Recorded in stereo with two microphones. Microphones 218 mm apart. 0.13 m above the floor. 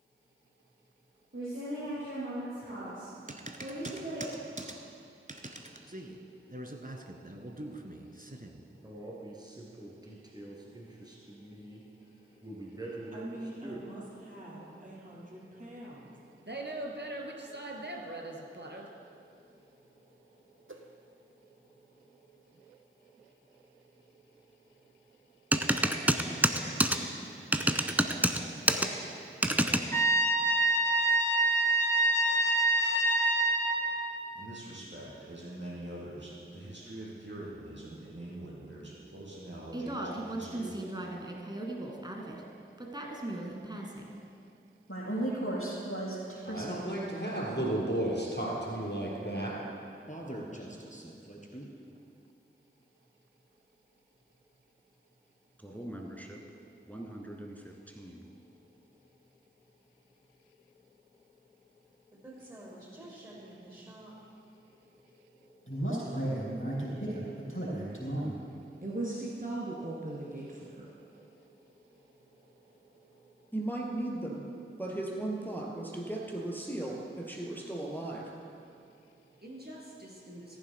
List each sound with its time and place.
1.3 s a woman speaking: 70° right (ahead or behind), 4.5 m; by 4.3 s 60° right (ahead or behind), 5 m
3.3 s typing on a keyboard: 35° right (ahead or behind), 1.1 m
5.9 s a man speaking: 40° right (ahead or behind), 1.4 m
8.8 s a man speaking: 20° right (ahead or behind), 2.5 m
13.1 s a woman speaking: 35° right (ahead or behind), 4.5 m
16.5 s a woman speaking: 55° right (ahead or behind), 1.9 m
20.7 s a whoosh: 70° right (ahead or behind), 1.3 m
25.5 s typing on a keyboard: 10° right (ahead or behind), 0.7 m
29.9 s a trumpet: 10° left (ahead or behind), 1.4 m
34.4 s a man speaking: 55° right (ahead or behind), 4.5 m
39.7 s a woman speaking: 20° right (ahead or behind), 1.5 m
44.9 s a woman speaking: 75° left (ahead or behind), 4.5 m
46.5 s a man speaking: 55° left (ahead or behind), 3.5 m
50.1 s a man speaking: 35° left (ahead or behind), 2.5 m
55.6 s a man speaking: 5° left (ahead or behind), 1.5 m
62.1 s a woman speaking: 15° right (ahead or behind), 5 m
65.7 s a man speaking: 65° left (ahead or behind), 5 m
68.8 s a woman speaking: 40° right (ahead or behind), 1.8 m
73.5 s a woman speaking: 10° left (ahead or behind), 2.5 m
79.4 s a woman speaking: 45° right (ahead or behind), 3 m